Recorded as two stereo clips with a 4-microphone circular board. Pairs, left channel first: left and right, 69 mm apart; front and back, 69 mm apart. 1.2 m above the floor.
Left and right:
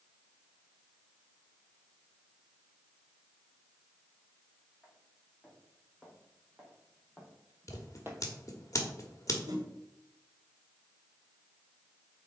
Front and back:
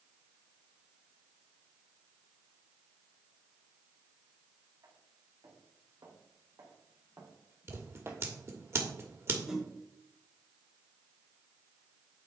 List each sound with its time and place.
4.8 s footsteps: 170° left, 3 m; by 8.2 s 130° right, 1.7 m
7.7 s scissors: 130° left, 1.4 m
9.5 s a whoosh: 95° right, 1.5 m